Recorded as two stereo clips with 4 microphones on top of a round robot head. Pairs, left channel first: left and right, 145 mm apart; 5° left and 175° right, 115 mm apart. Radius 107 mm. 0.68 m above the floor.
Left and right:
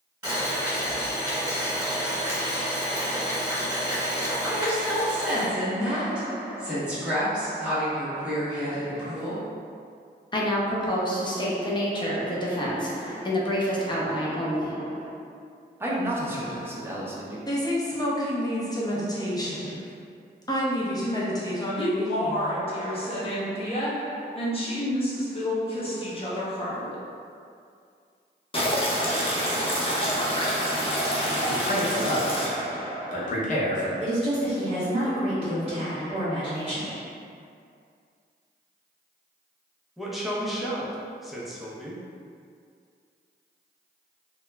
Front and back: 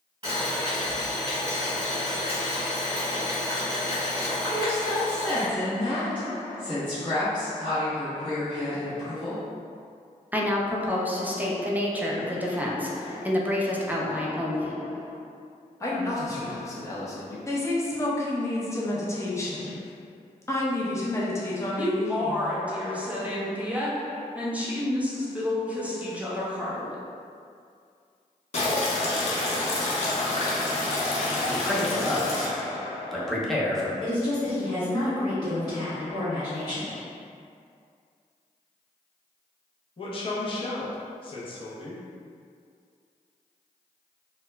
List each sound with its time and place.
0.2 s boiling: 150° right, 1.3 m
4.5 s a woman speaking: 5° right, 1.0 m
10.3 s a woman speaking: 115° left, 0.5 m
15.8 s a man speaking: 30° right, 0.6 m
17.5 s a woman speaking: 50° left, 0.6 m
21.8 s a woman speaking: 110° left, 0.7 m
28.5 s dripping: 35° left, 0.6 m
31.5 s a man speaking: 90° left, 0.8 m
34.0 s a woman speaking: 55° right, 1.4 m
40.0 s a man speaking: straight ahead, 0.6 m